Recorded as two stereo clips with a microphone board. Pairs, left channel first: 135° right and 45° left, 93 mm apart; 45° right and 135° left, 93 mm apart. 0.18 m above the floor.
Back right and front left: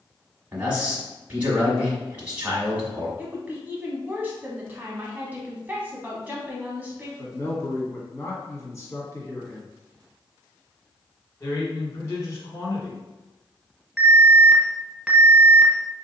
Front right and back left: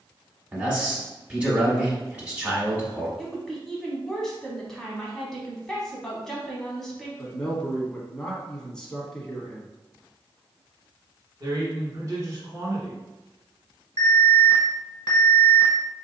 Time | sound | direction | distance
0.5 | a man speaking | 90° left | 1.0 m
3.2 | a woman speaking | 30° left | 1.0 m
7.2 | a man speaking | 120° right | 1.2 m
11.4 | a man speaking | straight behind | 1.8 m
14.0 | an alarm | 40° right | 1.0 m